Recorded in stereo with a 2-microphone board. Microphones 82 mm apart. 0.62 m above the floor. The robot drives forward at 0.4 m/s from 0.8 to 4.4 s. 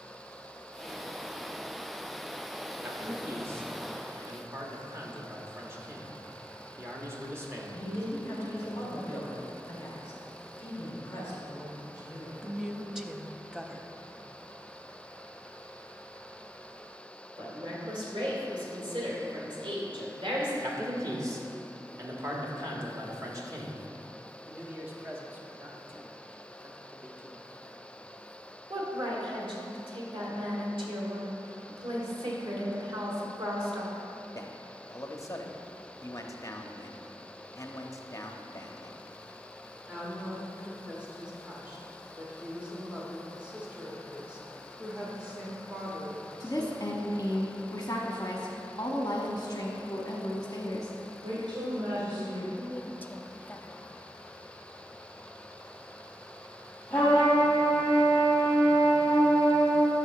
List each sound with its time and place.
2.8 s a man speaking: 30° right (ahead or behind), 1.3 m
7.7 s a woman speaking: 30° left (ahead or behind), 2.5 m
12.4 s a woman speaking: 5° right (ahead or behind), 0.6 m
17.4 s a woman speaking: 70° right (ahead or behind), 2.5 m
20.6 s a man speaking: 40° right (ahead or behind), 1.5 m
24.5 s a man speaking: 20° right (ahead or behind), 1.2 m
28.7 s a woman speaking: 75° right (ahead or behind), 2 m
34.4 s a man speaking: 35° left (ahead or behind), 0.7 m
39.9 s a woman speaking: 15° right (ahead or behind), 1.8 m
46.4 s a woman speaking: 40° left (ahead or behind), 0.9 m
51.2 s a woman speaking: 75° right (ahead or behind), 2.5 m
52.6 s a woman speaking: 20° left (ahead or behind), 0.5 m
56.9 s a trumpet: 15° left (ahead or behind), 2.5 m